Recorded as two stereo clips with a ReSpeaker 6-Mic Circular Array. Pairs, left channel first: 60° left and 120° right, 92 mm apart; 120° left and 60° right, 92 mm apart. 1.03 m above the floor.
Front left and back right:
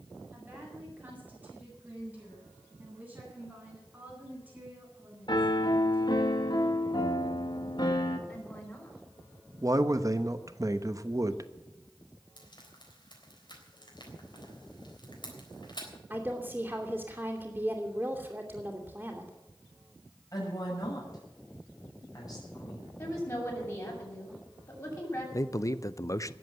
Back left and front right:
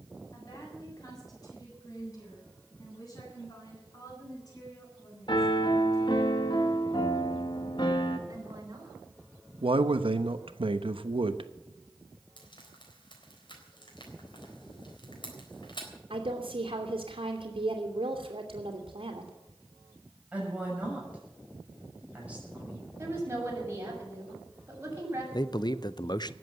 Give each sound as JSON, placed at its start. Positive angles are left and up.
{"t": 0.3, "sound": "a woman speaking", "azimuth_deg": 165, "distance_m": 7.5}
{"t": 5.3, "sound": "a piano", "azimuth_deg": 90, "distance_m": 1.6}
{"t": 8.3, "sound": "a woman speaking", "azimuth_deg": -10, "distance_m": 5.0}
{"t": 9.6, "sound": "a man speaking", "azimuth_deg": -70, "distance_m": 0.9}
{"t": 12.4, "sound": "frying", "azimuth_deg": 90, "distance_m": 4.0}
{"t": 16.1, "sound": "a woman speaking", "azimuth_deg": -45, "distance_m": 2.5}
{"t": 20.3, "sound": "a woman speaking", "azimuth_deg": 15, "distance_m": 6.0}
{"t": 23.0, "sound": "a woman speaking", "azimuth_deg": 5, "distance_m": 7.0}
{"t": 25.3, "sound": "a man speaking", "azimuth_deg": 105, "distance_m": 0.5}